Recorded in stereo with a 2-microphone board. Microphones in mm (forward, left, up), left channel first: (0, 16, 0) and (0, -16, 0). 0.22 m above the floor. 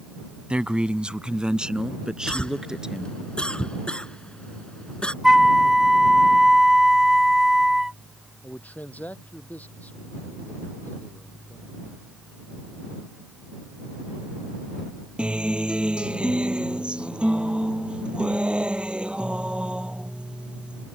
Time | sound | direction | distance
0.5 | a man speaking | 35° right (ahead or behind) | ?
2.3 | a cough | 30° left (ahead or behind) | ?
5.2 | a flute | 15° right (ahead or behind) | ?
8.4 | a man speaking | 50° left (ahead or behind) | ?
15.2 | a guitar | 30° right (ahead or behind) | ?